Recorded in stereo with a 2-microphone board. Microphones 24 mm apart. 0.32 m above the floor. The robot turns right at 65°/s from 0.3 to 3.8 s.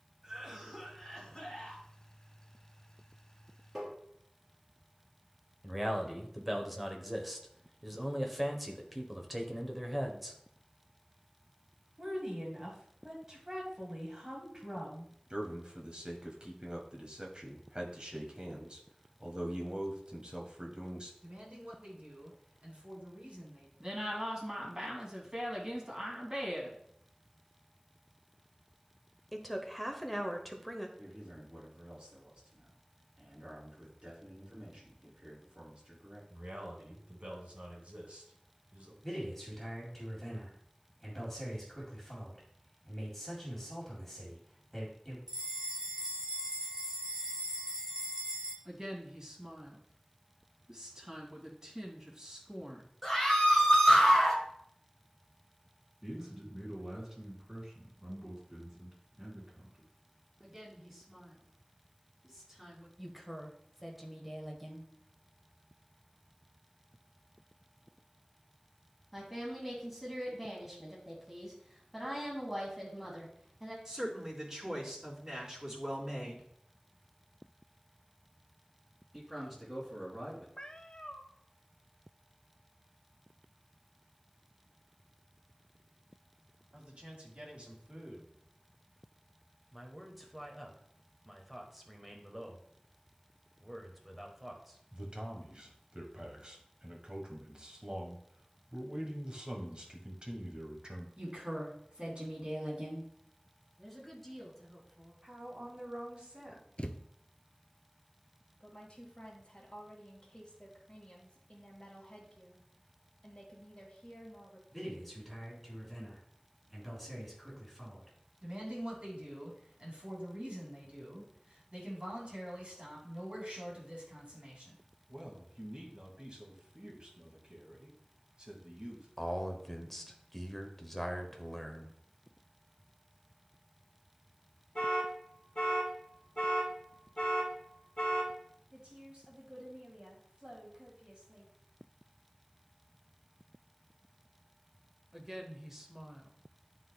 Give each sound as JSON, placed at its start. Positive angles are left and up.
{"t": 0.2, "sound": "a cough", "azimuth_deg": -25, "distance_m": 2.0}
{"t": 3.8, "sound": "tapping", "side_deg": -20, "distance_m": 3.5}
{"t": 5.6, "sound": "a man speaking", "side_deg": -5, "distance_m": 1.0}
{"t": 12.0, "sound": "a woman speaking", "side_deg": -15, "distance_m": 1.7}
{"t": 15.3, "sound": "a man speaking", "side_deg": -40, "distance_m": 1.4}
{"t": 21.2, "sound": "a man speaking", "side_deg": -65, "distance_m": 2.5}
{"t": 23.8, "sound": "a woman speaking", "side_deg": -25, "distance_m": 2.0}
{"t": 29.3, "sound": "a woman speaking", "side_deg": 5, "distance_m": 0.9}
{"t": 31.0, "sound": "a man speaking", "side_deg": -45, "distance_m": 3.5}
{"t": 36.3, "sound": "a man speaking", "side_deg": -65, "distance_m": 2.5}
{"t": 39.0, "sound": "a man speaking", "side_deg": 10, "distance_m": 2.0}
{"t": 45.3, "sound": "a bell", "side_deg": -30, "distance_m": 0.9}
{"t": 48.6, "sound": "a woman speaking", "side_deg": -25, "distance_m": 2.0}
{"t": 53.0, "sound": "a scream", "side_deg": 0, "distance_m": 1.4}
{"t": 56.0, "sound": "a man speaking", "side_deg": -30, "distance_m": 3.5}
{"t": 60.4, "sound": "a woman speaking", "side_deg": -15, "distance_m": 3.5}
{"t": 63.0, "sound": "a woman speaking", "side_deg": 0, "distance_m": 1.2}
{"t": 69.1, "sound": "a woman speaking", "side_deg": -5, "distance_m": 2.0}
{"t": 73.8, "sound": "a man speaking", "side_deg": -25, "distance_m": 2.5}
{"t": 79.1, "sound": "a man speaking", "side_deg": -15, "distance_m": 3.0}
{"t": 80.6, "sound": "a cat meowing", "side_deg": 40, "distance_m": 0.7}
{"t": 86.7, "sound": "a man speaking", "side_deg": -55, "distance_m": 2.5}
{"t": 89.7, "sound": "a man speaking", "side_deg": -5, "distance_m": 1.2}
{"t": 94.9, "sound": "a man speaking", "side_deg": -35, "distance_m": 1.4}
{"t": 101.2, "sound": "a woman speaking", "side_deg": -50, "distance_m": 2.5}
{"t": 103.8, "sound": "a woman speaking", "side_deg": 0, "distance_m": 3.0}
{"t": 105.2, "sound": "a woman speaking", "side_deg": -55, "distance_m": 3.0}
{"t": 106.8, "sound": "a thud", "side_deg": 50, "distance_m": 0.5}
{"t": 108.6, "sound": "a woman speaking", "side_deg": 35, "distance_m": 1.4}
{"t": 114.7, "sound": "a man speaking", "side_deg": 0, "distance_m": 4.0}
{"t": 118.4, "sound": "a man speaking", "side_deg": -55, "distance_m": 3.0}
{"t": 125.1, "sound": "a man speaking", "side_deg": -35, "distance_m": 1.9}
{"t": 129.2, "sound": "a man speaking", "side_deg": 10, "distance_m": 0.8}
{"t": 134.8, "sound": "an alarm", "side_deg": 50, "distance_m": 1.7}
{"t": 138.7, "sound": "a woman speaking", "side_deg": -50, "distance_m": 2.0}
{"t": 145.1, "sound": "a woman speaking", "side_deg": -15, "distance_m": 0.9}